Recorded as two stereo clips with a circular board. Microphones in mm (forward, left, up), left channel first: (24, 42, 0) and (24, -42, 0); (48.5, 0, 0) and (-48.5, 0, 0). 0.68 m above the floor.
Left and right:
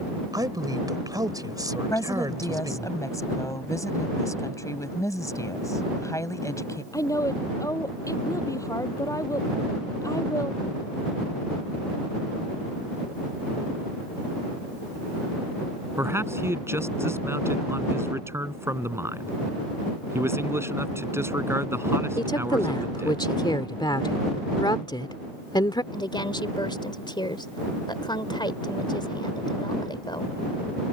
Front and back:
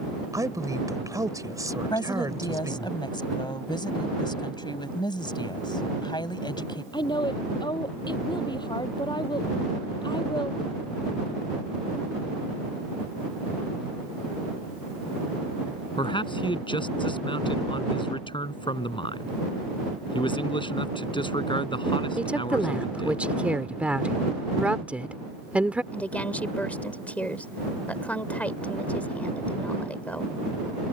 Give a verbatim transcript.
I believe the Plautius or President Diaz being... of Mexico visited this country with Missus Diaz, highly educated. I know it. Oh, it will be hard, but I will. I will. Perhaps he had just dismounted on his return from the mine. He was English enough to disregard the hottest hours of the day. He took the lamp, which he carried about, rubbed it, and... And again she burst into tears, but clung tight to Mitch's hand and did not let it go.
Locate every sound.
0.3 s a woman speaking: 125° right
1.9 s a woman speaking: 40° left
6.9 s a woman speaking: 40° left
16.0 s a man speaking: 30° right
22.2 s a woman speaking: 105° left
25.9 s a woman speaking: 75° left